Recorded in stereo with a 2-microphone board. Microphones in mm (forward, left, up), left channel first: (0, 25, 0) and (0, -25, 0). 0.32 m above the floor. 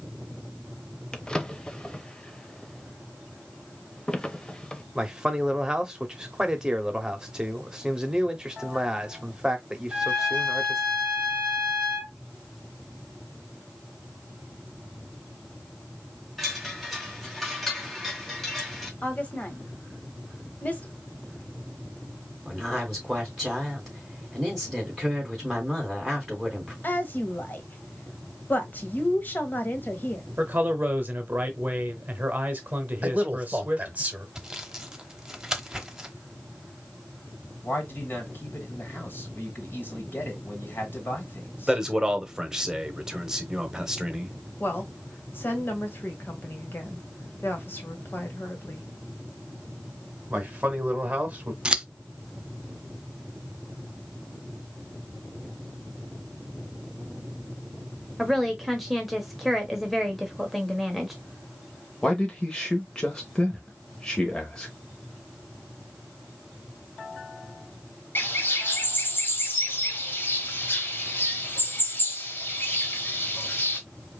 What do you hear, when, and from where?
1.1 s a drawer: 15° left (ahead or behind), 0.6 m
5.0 s a man speaking: 15° right (ahead or behind), 1.0 m
9.9 s a trumpet: 30° right (ahead or behind), 3 m
16.4 s a chime: centre (ahead or behind), 2 m
19.0 s a woman speaking: 30° left (ahead or behind), 1.5 m
22.4 s a woman speaking: 10° right (ahead or behind), 3 m
26.8 s a woman speaking: 40° left (ahead or behind), 1.3 m
30.4 s a man speaking: 35° right (ahead or behind), 1.0 m
33.0 s a man speaking: 30° right (ahead or behind), 1.5 m
34.4 s sawing: 10° right (ahead or behind), 0.8 m
37.6 s a man speaking: 50° left (ahead or behind), 2 m
41.7 s a man speaking: 10° right (ahead or behind), 1.1 m
44.6 s a woman speaking: 45° left (ahead or behind), 1.7 m
50.3 s a man speaking: 30° right (ahead or behind), 1.8 m
51.6 s scissors: 20° right (ahead or behind), 0.6 m
58.2 s a woman speaking: centre (ahead or behind), 1.0 m
62.0 s a man speaking: 15° left (ahead or behind), 1.1 m
68.2 s a bird: 45° left (ahead or behind), 1.4 m